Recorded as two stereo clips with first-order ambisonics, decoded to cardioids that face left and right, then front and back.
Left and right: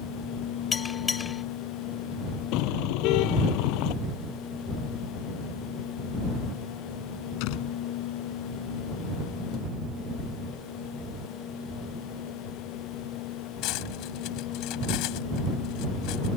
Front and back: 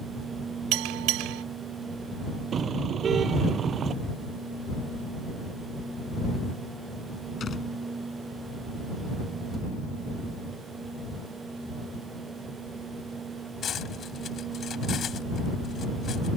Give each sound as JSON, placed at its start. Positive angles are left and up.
{"t": 0.7, "sound": "a bell", "azimuth_deg": 160}
{"t": 2.5, "sound": "a car horn", "azimuth_deg": 115}
{"t": 7.4, "sound": "a door slam", "azimuth_deg": 70}
{"t": 13.6, "sound": "cutlery clinking", "azimuth_deg": 60}